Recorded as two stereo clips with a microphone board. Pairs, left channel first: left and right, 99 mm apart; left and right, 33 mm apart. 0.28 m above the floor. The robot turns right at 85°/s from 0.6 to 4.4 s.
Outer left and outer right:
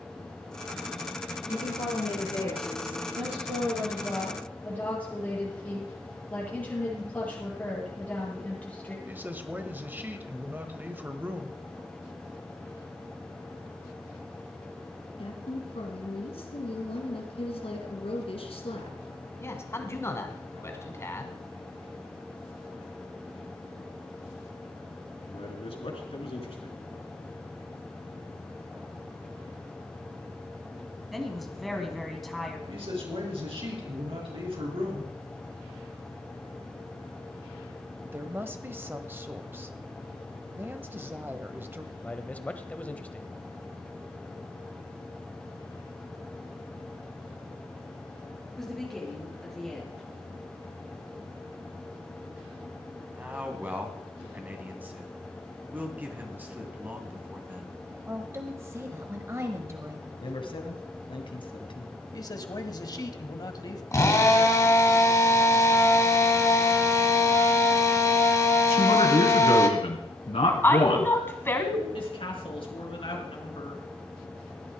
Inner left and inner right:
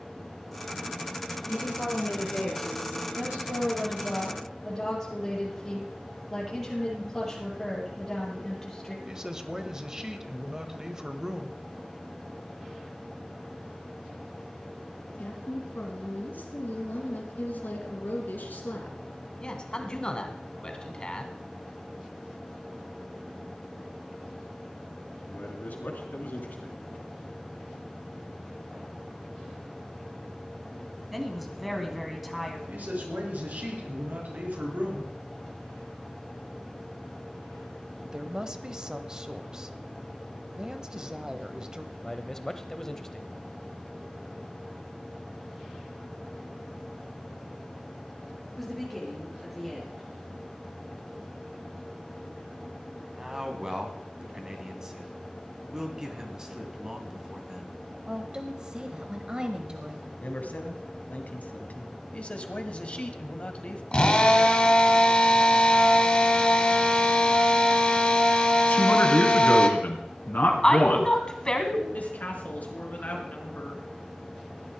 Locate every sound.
1.4 s a woman speaking: 65° left, 5.5 m; by 3.0 s 160° right, 5.5 m
3.1 s a woman speaking: 90° right, 8.5 m; by 8.9 s 15° left, 8.5 m
9.1 s a man speaking: 20° right (ahead or behind), 1.1 m
15.2 s a woman speaking: 70° left (ahead or behind), 2.5 m
19.4 s a man speaking: 25° left (ahead or behind), 2.0 m
25.2 s a man speaking: 70° left (ahead or behind), 3.5 m
31.1 s a woman speaking: centre (ahead or behind), 2.5 m
32.7 s a man speaking: 65° right (ahead or behind), 4.5 m
38.0 s a woman speaking: 20° right (ahead or behind), 1.0 m
42.0 s a man speaking: 15° left (ahead or behind), 1.0 m
48.6 s a woman speaking: centre (ahead or behind), 5.5 m
53.1 s a man speaking: 20° right (ahead or behind), 2.5 m
58.1 s a woman speaking: 25° right (ahead or behind), 1.1 m
60.1 s a man speaking: 55° left (ahead or behind), 1.8 m
62.1 s a man speaking: 40° left (ahead or behind), 1.4 m
63.9 s a drill: 30° left (ahead or behind), 2.5 m
68.7 s a man speaking: 70° left (ahead or behind), 2.5 m
70.6 s a woman speaking: 25° left (ahead or behind), 2 m
71.9 s a woman speaking: 60° left (ahead or behind), 4 m